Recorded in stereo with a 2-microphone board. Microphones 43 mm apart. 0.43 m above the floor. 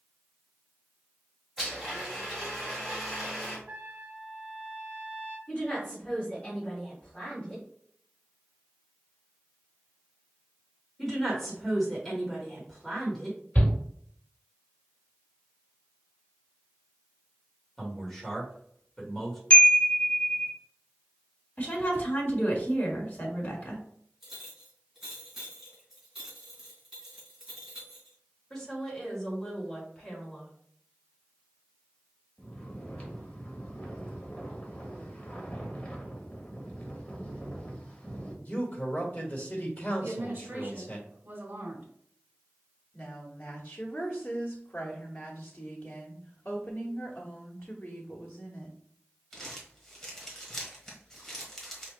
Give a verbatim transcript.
You do not suppose that anybody had planned it? You do not suppose that anybody had planned it? Some were sharp, but most... I shan't have time to do it here, said Rebecca. Priscilla is a little like Pamela. You corrupted the city council. The administration was alarmed. Now match your verses, cried Her Majesty again, opening her own to read what was in it.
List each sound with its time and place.
1.6 s a blender: 5° left (ahead or behind), 2.5 m
3.7 s a trumpet: 40° right (ahead or behind), 1.7 m
5.5 s a woman speaking: 25° left (ahead or behind), 2 m
11.0 s a woman speaking: 5° left (ahead or behind), 1.6 m
13.6 s a shout: 35° left (ahead or behind), 1.5 m
17.8 s a man speaking: 10° left (ahead or behind), 1.6 m
19.5 s a chime: 30° left (ahead or behind), 1.6 m
21.6 s a woman speaking: 45° left (ahead or behind), 1.6 m
24.2 s a clink: 5° right (ahead or behind), 2.5 m
28.5 s a woman speaking: 15° left (ahead or behind), 1.8 m
32.4 s snoring: 30° left (ahead or behind), 1.0 m
38.5 s a man speaking: 40° left (ahead or behind), 1.4 m
40.0 s a woman speaking: 55° right (ahead or behind), 2 m
42.9 s a woman speaking: 45° left (ahead or behind), 1.1 m
49.3 s crumpling: 15° left (ahead or behind), 1.3 m